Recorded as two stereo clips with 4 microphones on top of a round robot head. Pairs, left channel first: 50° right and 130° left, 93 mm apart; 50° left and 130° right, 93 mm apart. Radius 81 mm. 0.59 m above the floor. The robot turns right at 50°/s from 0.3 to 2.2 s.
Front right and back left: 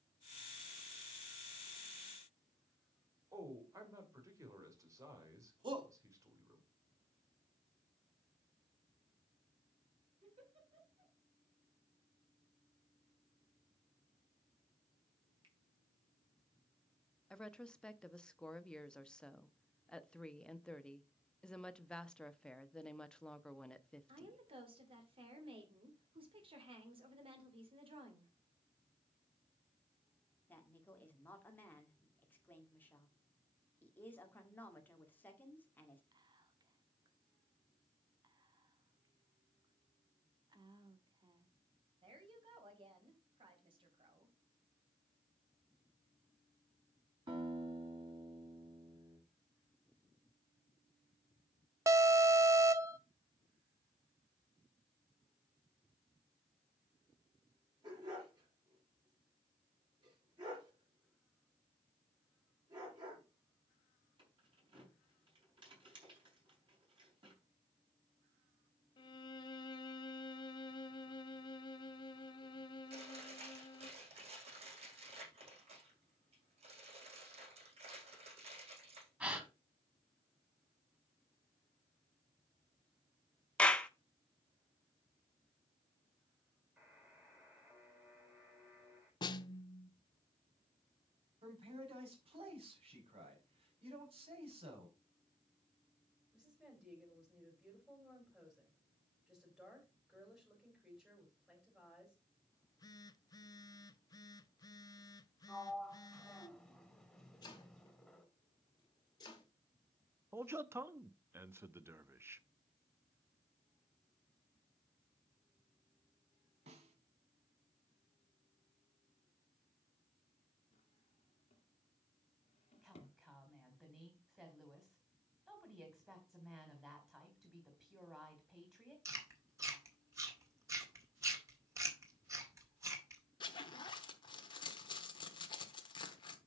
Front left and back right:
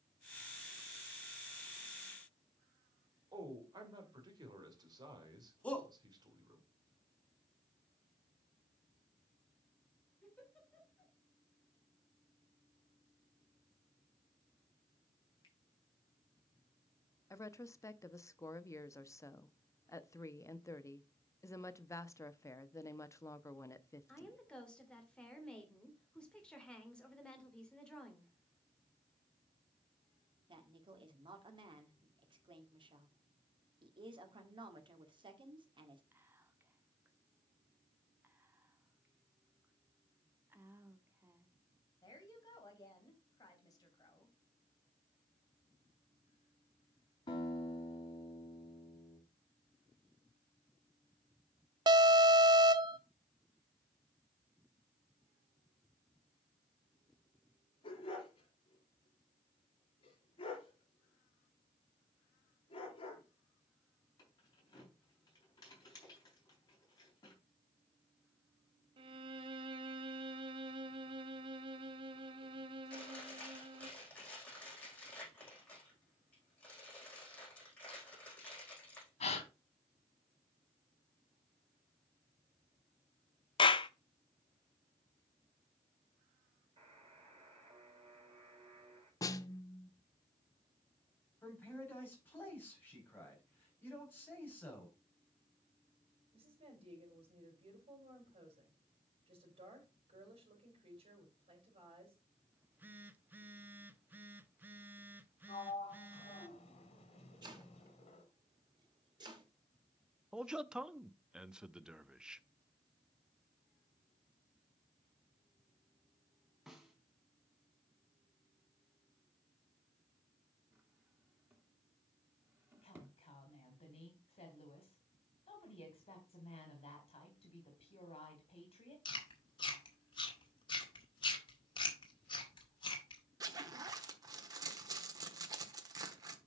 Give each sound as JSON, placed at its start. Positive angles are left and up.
{"t": 3.3, "sound": "a man speaking", "azimuth_deg": -175, "distance_m": 2.5}
{"t": 5.6, "sound": "a shout", "azimuth_deg": 125, "distance_m": 1.7}
{"t": 10.2, "sound": "a giggle", "azimuth_deg": 125, "distance_m": 5.5}
{"t": 15.4, "sound": "a finger snap", "azimuth_deg": 95, "distance_m": 3.0}
{"t": 17.3, "sound": "a woman speaking", "azimuth_deg": 25, "distance_m": 0.8}
{"t": 24.1, "sound": "a woman speaking", "azimuth_deg": 130, "distance_m": 2.5}
{"t": 30.5, "sound": "a woman speaking", "azimuth_deg": -115, "distance_m": 1.8}
{"t": 36.1, "sound": "whispering", "azimuth_deg": 165, "distance_m": 1.4}
{"t": 42.0, "sound": "a woman speaking", "azimuth_deg": 100, "distance_m": 3.0}
{"t": 47.3, "sound": "a guitar", "azimuth_deg": 90, "distance_m": 4.5}
{"t": 51.9, "sound": "an alarm", "azimuth_deg": -170, "distance_m": 0.6}
{"t": 57.8, "sound": "a dog barking", "azimuth_deg": 85, "distance_m": 4.0}
{"t": 64.2, "sound": "keys jangling", "azimuth_deg": 100, "distance_m": 5.0}
{"t": 69.0, "sound": "a violin", "azimuth_deg": -95, "distance_m": 0.5}
{"t": 72.9, "sound": "chewing", "azimuth_deg": 125, "distance_m": 5.5}
{"t": 79.2, "sound": "a gasp", "azimuth_deg": 60, "distance_m": 2.5}
{"t": 83.6, "sound": "a clap", "azimuth_deg": 30, "distance_m": 0.9}
{"t": 86.8, "sound": "a buzzer", "azimuth_deg": -150, "distance_m": 4.0}
{"t": 89.2, "sound": "a snare drum", "azimuth_deg": -5, "distance_m": 0.6}
{"t": 91.4, "sound": "a man speaking", "azimuth_deg": 120, "distance_m": 4.5}
{"t": 96.3, "sound": "a woman speaking", "azimuth_deg": -145, "distance_m": 4.5}
{"t": 102.5, "sound": "a phone buzzing", "azimuth_deg": -70, "distance_m": 0.8}
{"t": 105.5, "sound": "a sliding door", "azimuth_deg": 40, "distance_m": 1.7}
{"t": 107.4, "sound": "chopping", "azimuth_deg": -90, "distance_m": 2.5}
{"t": 110.3, "sound": "a man speaking", "azimuth_deg": 155, "distance_m": 0.6}
{"t": 116.7, "sound": "a snare drum", "azimuth_deg": 140, "distance_m": 1.4}
{"t": 120.7, "sound": "a drawer", "azimuth_deg": -65, "distance_m": 1.9}
{"t": 122.8, "sound": "a woman speaking", "azimuth_deg": 50, "distance_m": 2.0}
{"t": 129.1, "sound": "chewing", "azimuth_deg": 75, "distance_m": 2.0}
{"t": 133.4, "sound": "a zipper", "azimuth_deg": -85, "distance_m": 1.3}